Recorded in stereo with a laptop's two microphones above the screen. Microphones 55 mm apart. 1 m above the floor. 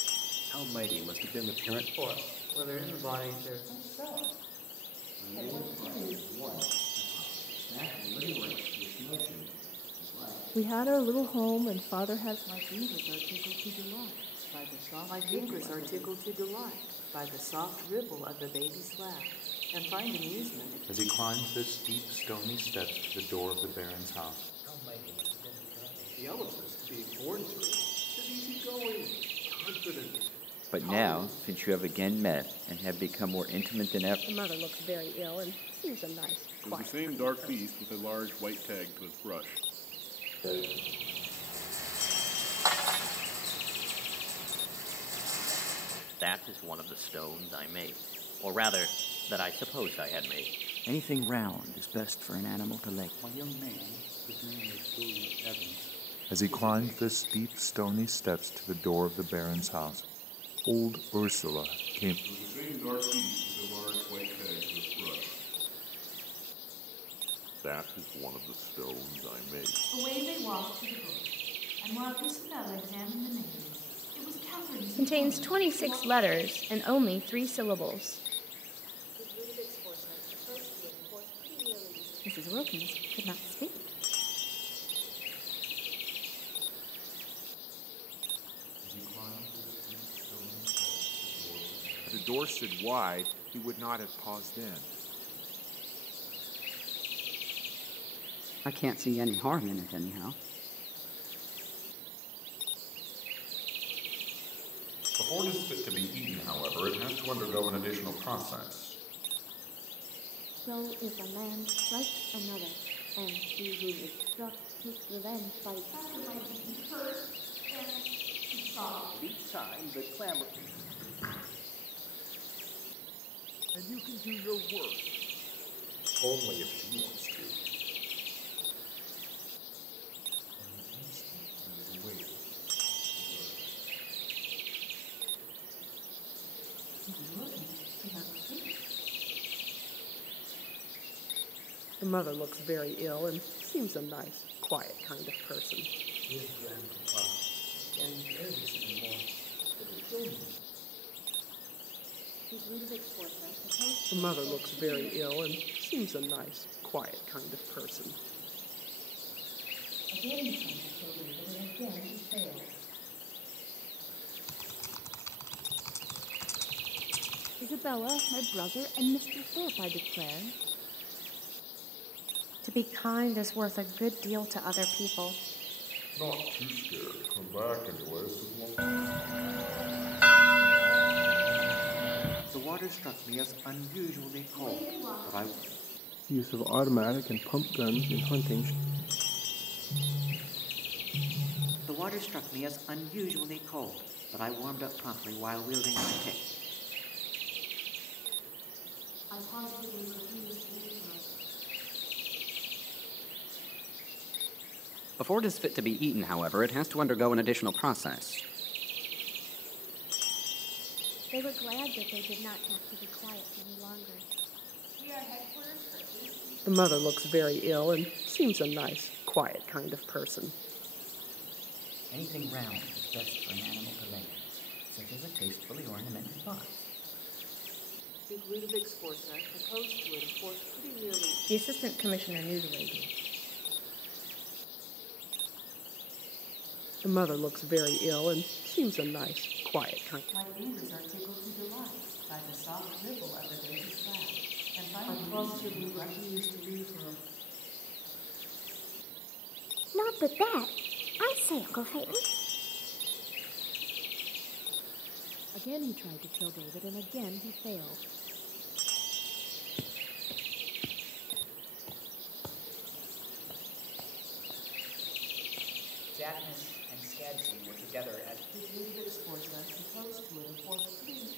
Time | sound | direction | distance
0.5 | a man speaking | 25° right (ahead or behind) | 2.5 m
2.0 | a man speaking | 15° right (ahead or behind) | 4 m
3.7 | a woman speaking | 75° left (ahead or behind) | 6.5 m
5.2 | a man speaking | 65° right (ahead or behind) | 8 m
10.6 | a woman speaking | 45° left (ahead or behind) | 0.8 m
12.5 | a woman speaking | 15° right (ahead or behind) | 1.7 m
15.1 | a woman speaking | 50° right (ahead or behind) | 2.5 m
20.9 | a man speaking | 25° left (ahead or behind) | 3.5 m
24.6 | a man speaking | 65° right (ahead or behind) | 5.5 m
26.2 | a man speaking | 20° right (ahead or behind) | 3.5 m
30.7 | a man speaking | 40° right (ahead or behind) | 1.1 m
34.3 | a woman speaking | 20° right (ahead or behind) | 0.8 m
36.6 | a man speaking | 40° right (ahead or behind) | 1.8 m
40.4 | a rattle | 75° right (ahead or behind) | 6.5 m
46.2 | a man speaking | 25° right (ahead or behind) | 1.0 m
50.9 | a man speaking | 45° left (ahead or behind) | 0.6 m
53.2 | a man speaking | 75° left (ahead or behind) | 3 m
56.3 | a man speaking | 65° right (ahead or behind) | 0.6 m
62.2 | a man speaking | 55° right (ahead or behind) | 9.5 m
67.6 | a man speaking | 65° right (ahead or behind) | 0.9 m
69.9 | a woman speaking | 10° right (ahead or behind) | 6.5 m
75.0 | a woman speaking | 15° right (ahead or behind) | 1.2 m
79.2 | a woman speaking | 85° right | 3.5 m
82.2 | a woman speaking | 55° left (ahead or behind) | 1.6 m
88.8 | a man speaking | 45° right (ahead or behind) | 8 m
92.1 | a man speaking | 55° right (ahead or behind) | 0.9 m
98.7 | a man speaking | 15° right (ahead or behind) | 1.0 m
105.2 | a man speaking | centre (ahead or behind) | 4 m
110.6 | a woman speaking | 75° right (ahead or behind) | 1.8 m
115.9 | a woman speaking | 25° left (ahead or behind) | 8 m
119.1 | a man speaking | 40° left (ahead or behind) | 2.5 m
120.5 | a drawer | 75° left (ahead or behind) | 8.5 m
123.7 | a woman speaking | 40° left (ahead or behind) | 1.3 m
126.2 | a man speaking | 60° right (ahead or behind) | 2.5 m
130.6 | a man speaking | 80° right | 5.5 m
137.1 | a woman speaking | centre (ahead or behind) | 9 m
142.0 | a woman speaking | 40° left (ahead or behind) | 0.9 m
146.3 | a man speaking | 55° right (ahead or behind) | 4.5 m
152.5 | a woman speaking | 30° right (ahead or behind) | 2 m
154.1 | a woman speaking | 5° right (ahead or behind) | 0.9 m
160.1 | a woman speaking | 75° right (ahead or behind) | 6.5 m
164.5 | typing on a keyboard | 60° left (ahead or behind) | 1.7 m
167.6 | a woman speaking | 30° left (ahead or behind) | 0.5 m
172.6 | a woman speaking | 60° right (ahead or behind) | 1.3 m
176.2 | a man speaking | 45° left (ahead or behind) | 4 m
178.8 | a bell | 25° right (ahead or behind) | 3.5 m
182.5 | a man speaking | 70° left (ahead or behind) | 2.5 m
184.6 | a woman speaking | 25° right (ahead or behind) | 9 m
186.3 | a man speaking | 60° left (ahead or behind) | 0.7 m
187.7 | a phone buzzing | 55° left (ahead or behind) | 9.5 m
191.9 | a man speaking | 5° left (ahead or behind) | 1.8 m
196.0 | a gunshot | 85° right | 7 m
199.3 | a woman speaking | 70° left (ahead or behind) | 9 m
205.2 | a man speaking | centre (ahead or behind) | 0.8 m
211.3 | a woman speaking | 60° left (ahead or behind) | 1.5 m
215.0 | a woman speaking | 50° right (ahead or behind) | 6.5 m
216.7 | a woman speaking | 45° right (ahead or behind) | 0.6 m
222.1 | a man speaking | 35° left (ahead or behind) | 4 m
228.3 | a woman speaking | 20° left (ahead or behind) | 3 m
231.5 | a woman speaking | 15° right (ahead or behind) | 1.2 m
237.0 | a woman speaking | 15° left (ahead or behind) | 0.6 m
240.3 | a woman speaking | 55° left (ahead or behind) | 7 m
245.1 | a woman speaking | 85° left | 3.5 m
249.9 | a woman speaking | 30° left (ahead or behind) | 0.6 m
255.5 | a woman speaking | 30° right (ahead or behind) | 1.1 m
259.8 | footsteps | 25° right (ahead or behind) | 1.1 m
266.1 | a man speaking | 15° right (ahead or behind) | 4.5 m
268.5 | a woman speaking | 80° right | 7.5 m